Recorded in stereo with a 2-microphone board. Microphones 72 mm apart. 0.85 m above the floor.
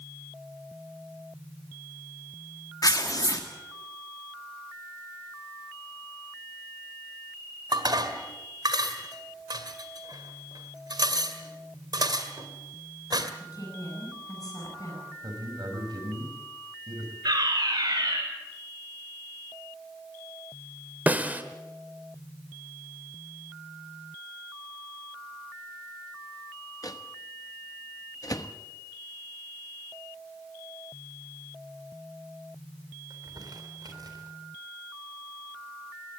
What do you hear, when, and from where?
2.8 s tearing paper: 60° left (ahead or behind), 2 m
7.7 s dishes clattering: 70° right (ahead or behind), 2.0 m
13.4 s a woman speaking: 55° left (ahead or behind), 9.5 m
15.2 s a man speaking: 70° right (ahead or behind), 6 m
17.2 s a fire alarm: 70° right (ahead or behind), 6 m
21.1 s a snare drum: 25° right (ahead or behind), 1.3 m
26.8 s a microwave: 55° left (ahead or behind), 1.0 m
33.1 s crumpling: 70° right (ahead or behind), 3.5 m